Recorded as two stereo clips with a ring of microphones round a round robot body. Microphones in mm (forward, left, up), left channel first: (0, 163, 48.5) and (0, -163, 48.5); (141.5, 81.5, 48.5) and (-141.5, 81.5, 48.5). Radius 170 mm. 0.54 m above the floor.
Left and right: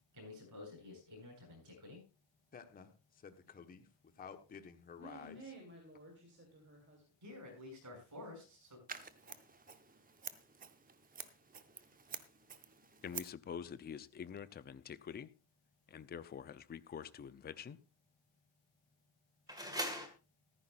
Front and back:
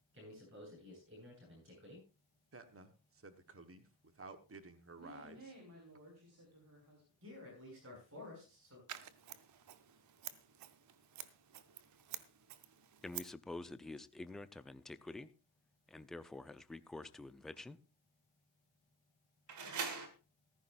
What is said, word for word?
Can we suppose that he is ignorant of antiquity? Fetnah, said the Caliph, without bidding her rise. Nay, my lord, she said to her husband. Here at least are forests, so... Can we suppose that he is ignorant of antiquity, and therefore has recourse to invention?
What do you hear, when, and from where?
0.1 s a man speaking: 125° right, 8.5 m
2.5 s a man speaking: 150° left, 1.4 m
5.0 s a woman speaking: 145° right, 3 m
7.2 s a man speaking: 130° right, 6 m
8.9 s scissors: 155° right, 0.7 m
13.0 s a man speaking: 85° left, 0.7 m
19.5 s a door slam: 170° right, 1.9 m